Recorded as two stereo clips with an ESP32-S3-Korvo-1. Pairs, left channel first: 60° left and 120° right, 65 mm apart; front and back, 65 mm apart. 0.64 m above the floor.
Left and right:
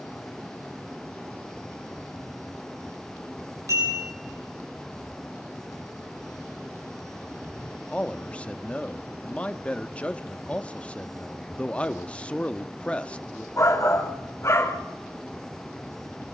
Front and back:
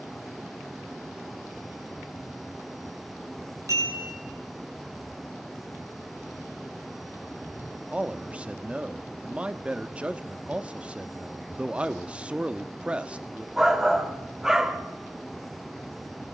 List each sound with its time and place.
3.7 s a bell: 155° right, 9.5 m
7.9 s a man speaking: 120° left, 1.0 m
13.6 s a shout: 100° left, 3 m